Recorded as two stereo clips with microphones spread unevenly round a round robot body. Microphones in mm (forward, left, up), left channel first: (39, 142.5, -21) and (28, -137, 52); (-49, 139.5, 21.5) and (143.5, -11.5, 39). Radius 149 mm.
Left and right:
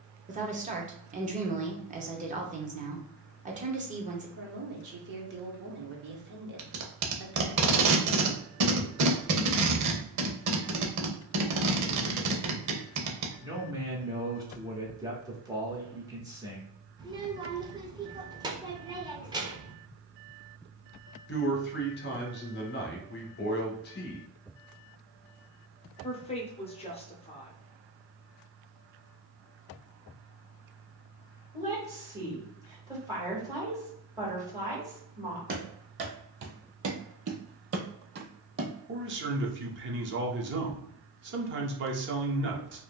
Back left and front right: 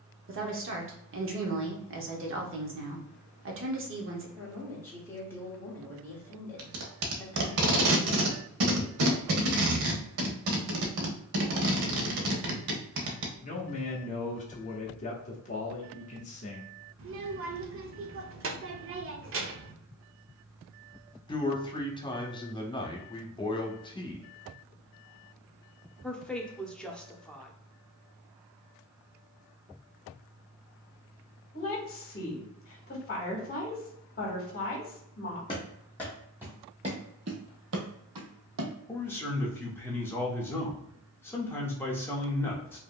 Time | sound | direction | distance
0.3 | a woman speaking | 20° right | 1.2 m
4.4 | a woman speaking | 145° right | 1.1 m
6.6 | tape being pulled | 60° right | 1.0 m
13.4 | a man speaking | straight behind | 0.8 m
17.0 | a child speaking | 10° right | 0.8 m
21.3 | a man speaking | 80° left | 1.1 m
26.0 | a woman speaking | 65° left | 1.0 m
31.5 | a woman speaking | straight behind | 1.9 m
35.5 | running footsteps | 145° right | 1.1 m
38.9 | a man speaking | 145° right | 0.9 m